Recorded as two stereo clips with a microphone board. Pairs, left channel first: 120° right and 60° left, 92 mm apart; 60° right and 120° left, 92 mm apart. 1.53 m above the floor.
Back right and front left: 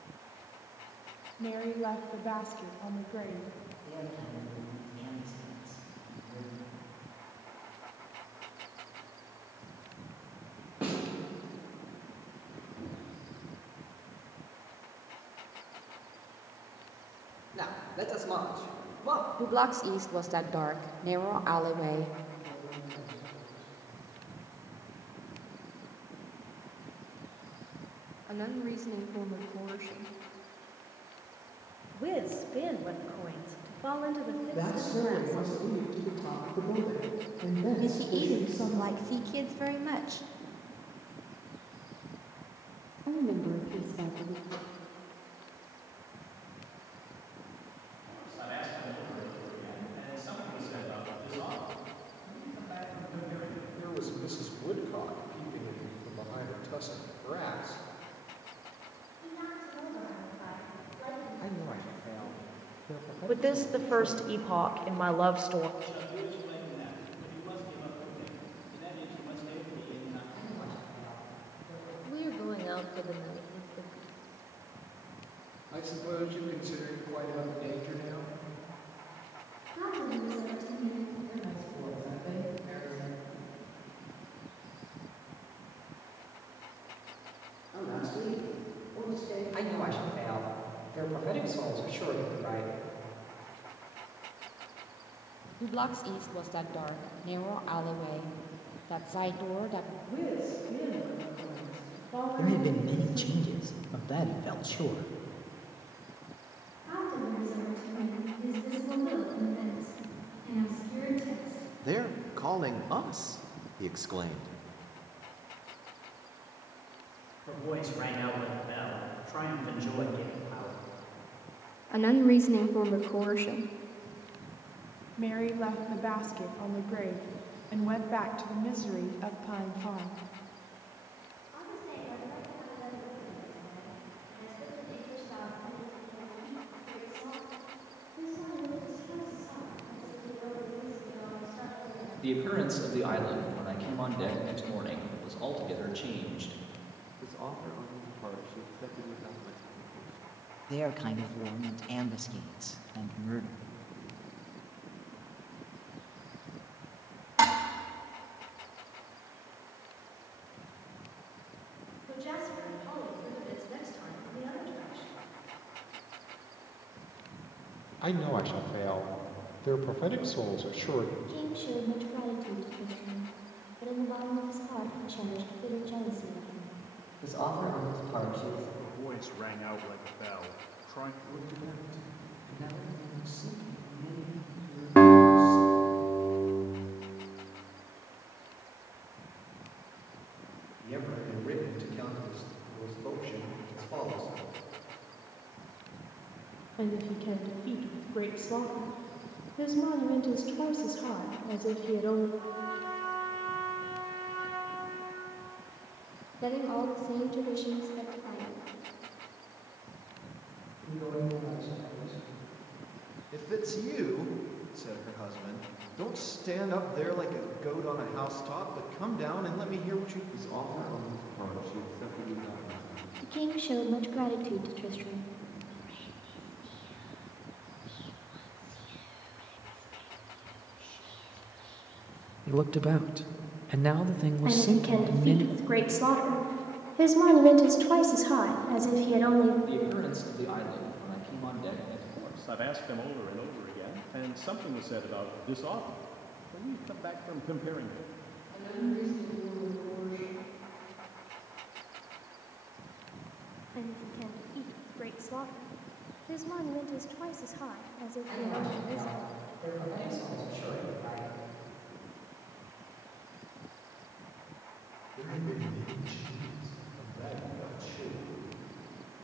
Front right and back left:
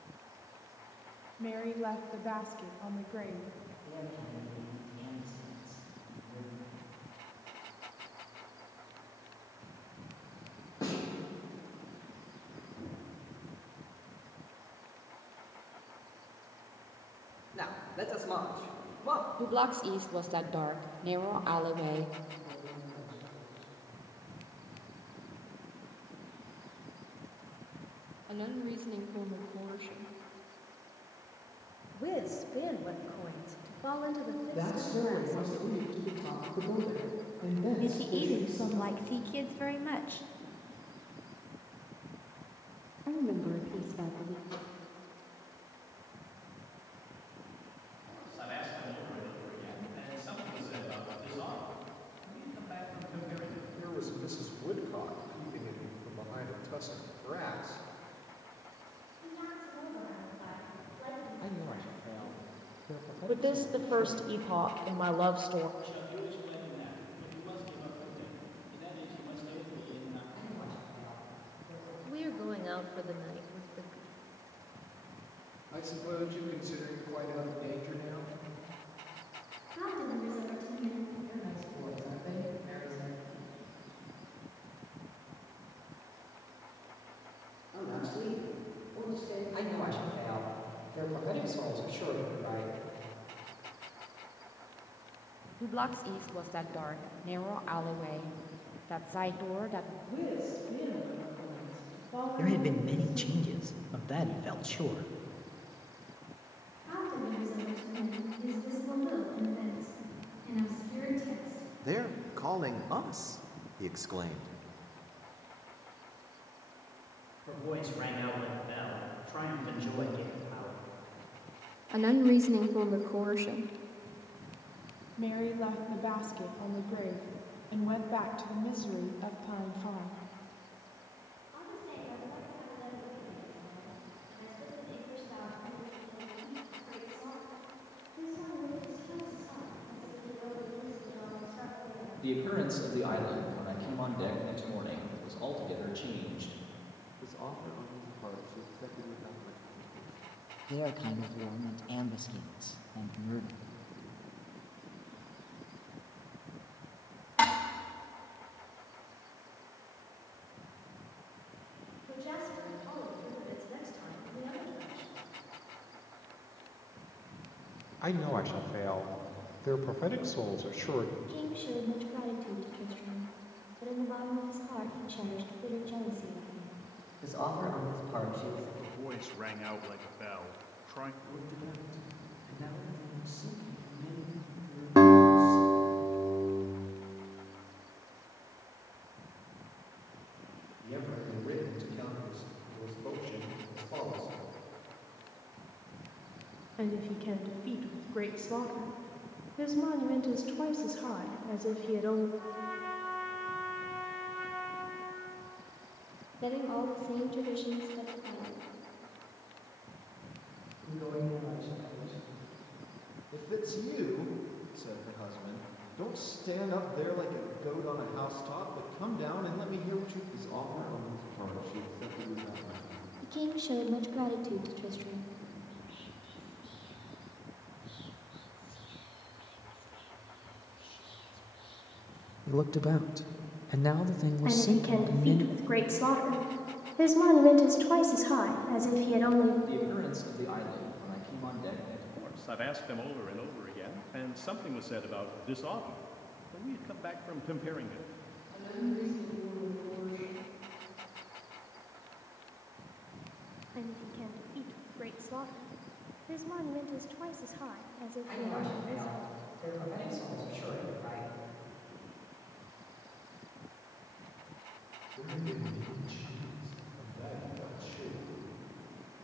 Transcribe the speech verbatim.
Mary left the basket on the grave. Let Henry and his aunts bring her. Now, let us march. Come on. Two blocks east was that dark, narrow alleyway. An unreasoning form of coercion. Whiz spin what coins to fall into the fist that stairway must lead to the top of the building. And then Missy Edith doesn't like sea kids very much. I remember this badly. I've asked him over and over again, and something was said about this autumn. When did he come back from Bavaria? There was Missus Woodcock peeping at me from behind a tussock of grass. I knew I should fail. But this is the first epoch in my love story. I shall do as you lay me now, but you must give up cooking. And that means you must stay with me and not... I knew I should fail. We are going out for the night with the... I suppose you're considering quite another danger now? How did you seventeen? They're nice boys, aren't they? Very seventeen. I'm not sleeping. We'll stay. I knew I should fail. Their prophetic souls are sure to be right. Two blocks east was that dark, narrow alleyway. That side door that... There had been many changes. Of that he felt sure. After the seventeen is visible little in the minutes. An obscure text. They're calling us, he exclaimed. Her voice rang out like a bell. Triumph and joy gave her power. An unreasoning form of coercion. Mary left the basket on the grave and went back to the misery of Pine Farm. The appearance of the island when I came on deck next morning was altogether changed. This offer on your part she expected without much hesitation. They are kind of warm with ambuscades and murder. But Jasper and Polly prohibits next time in the other direction. I know I shall fail. Their prophetic souls are sure. James showed much gratitude to Bertrand, but in the bottom of his heart he cherished bitter jealousy of him. His offer on his part, her voice rang out like a bell. Trying to look to them, and now everything was sleeping. Never had been written to Countess Rosboshin as follows. And if he can defeat great slaughter, his monument is twice as high as if he had only... Letting all the same traditions kept quiet. Going on, I suppose. If it's you, said her husband, don't stand up there like a goat on a housetop, but come down and let me hear what you... His offer on his part she accepted without much. The king showed much gratitude to Tristram. He looked about, and now the thing was sinking. And if he can defeat with great slaughter, his monument is twice as high as if he had only... The appearance of the island when I came on deck next morning. I've asked him over and over again, and something was said about this autumn, when we come back from comparing it. An unreasonable coercion. And if he can defeat with great slaughter, his monument is twice as high as if he had only visible. Their prophetic souls are sure to be right. There have been many changes of that he felt sure.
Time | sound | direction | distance
1.4 | a woman speaking | 135° right | 1.2 m
3.8 | a man speaking | 35° right | 6.5 m
10.8 | a snare drum | 10° right | 2.5 m
12.5 | a squeak | 15° right | 5 m
17.6 | a man speaking | 15° left | 1.8 m
19.4 | a woman speaking | 110° left | 0.6 m
22.3 | a man speaking | 55° right | 3.5 m
28.3 | a woman speaking | 115° left | 0.8 m
31.9 | a woman speaking | 5° right | 1.1 m
34.5 | a woman speaking | 85° right | 1.7 m
37.8 | a woman speaking | 10° left | 0.8 m
43.1 | a woman speaking | 40° left | 0.8 m
44.5 | a microwave | 90° right | 1.2 m
48.0 | a man speaking | 10° left | 5 m
53.8 | a man speaking | 115° right | 2.5 m
59.2 | a woman speaking | 70° right | 5.5 m
61.4 | a man speaking | 75° right | 0.7 m
63.3 | a woman speaking | 140° left | 0.8 m
65.8 | a man speaking | 60° right | 3.5 m
70.3 | a man speaking | 100° right | 4.5 m
72.0 | a woman speaking | 160° right | 0.9 m
75.7 | a man speaking | 5° right | 3 m
79.7 | a woman speaking | 15° left | 4.5 m
81.3 | a man speaking | 10° right | 5.5 m
87.7 | a man speaking | 75° right | 4 m
89.5 | a man speaking | 40° right | 3.5 m
95.6 | a woman speaking | 130° right | 0.7 m
100.0 | a woman speaking | 55° right | 2 m
102.4 | a man speaking | 140° right | 1.0 m
106.8 | a woman speaking | 5° right | 6 m
111.8 | a man speaking | 85° left | 0.6 m
117.5 | a man speaking | 75° right | 3.5 m
121.9 | a woman speaking | straight behind | 0.6 m
125.2 | a woman speaking | 45° right | 1.1 m
131.5 | a woman speaking | 65° right | 5 m
135.6 | a woman speaking | 5° left | 3 m
142.2 | a man speaking | 25° right | 2.5 m
147.2 | a man speaking | 15° right | 0.9 m
150.7 | a man speaking | 35° right | 0.6 m
157.4 | dishes clattering | 10° left | 1.1 m
162.1 | a woman speaking | 30° right | 4.5 m
168.0 | a man speaking | 115° right | 1.0 m
171.2 | a woman speaking | 130° right | 2 m
177.2 | a man speaking | 120° right | 2.5 m
178.8 | a man speaking | 155° right | 0.7 m
181.2 | a man speaking | straight ahead | 2.5 m
185.0 | a guitar | 170° left | 0.9 m
190.8 | a man speaking | 45° right | 3 m
196.8 | a woman speaking | 140° right | 1.1 m
202.4 | a trumpet | 30° left | 1.4 m
206.4 | a woman speaking | 70° right | 2.5 m
210.8 | a man speaking | 10° left | 4.5 m
213.3 | a man speaking | 35° right | 1.3 m
220.3 | a man speaking | 85° right | 2.5 m
223.2 | a woman speaking | 165° left | 0.9 m
225.7 | whispering | 45° right | 1.4 m
232.5 | a man speaking | 15° right | 0.6 m
234.4 | a woman speaking | 5° left | 1.5 m
239.7 | a man speaking | 110° right | 1.9 m
242.1 | a man speaking | 25° left | 0.6 m
248.5 | a woman speaking | 85° right | 6.5 m
253.8 | a woman speaking | 175° right | 0.7 m
258.3 | a man speaking | 5° left | 6 m
265.2 | a man speaking | 70° right | 6 m